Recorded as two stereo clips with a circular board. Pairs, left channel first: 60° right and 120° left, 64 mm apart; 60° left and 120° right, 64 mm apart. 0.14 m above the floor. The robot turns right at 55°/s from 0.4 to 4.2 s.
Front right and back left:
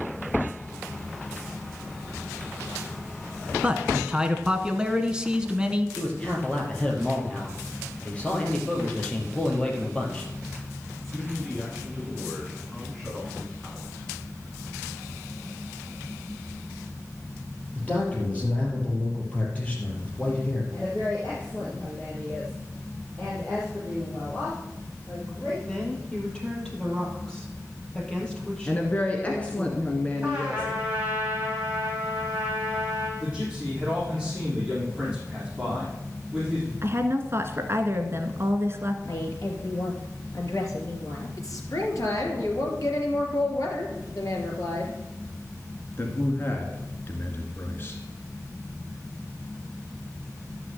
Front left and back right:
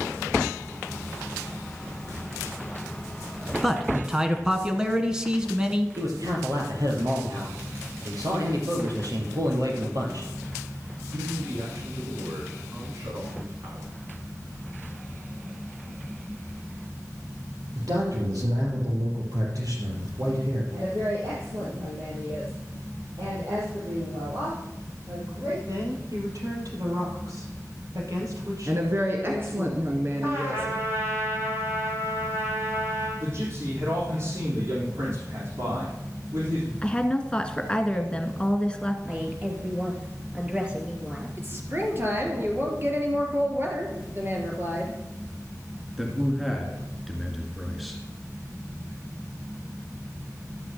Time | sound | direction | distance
3.6 | a man speaking | 150° left | 1.1 m
6.0 | a man speaking | 130° right | 3 m
11.0 | a man speaking | 145° right | 8 m
17.8 | a man speaking | 125° right | 4 m
20.7 | a woman speaking | 120° right | 4 m
25.7 | a woman speaking | 135° right | 4.5 m
28.7 | a woman speaking | 110° right | 1.3 m
30.2 | a trumpet | 160° right | 4.5 m
33.2 | a man speaking | 150° right | 5 m
36.8 | a woman speaking | 130° left | 1.3 m
39.0 | a woman speaking | 50° right | 3 m
41.4 | a woman speaking | 70° right | 3.5 m
46.0 | a man speaking | 30° right | 1.7 m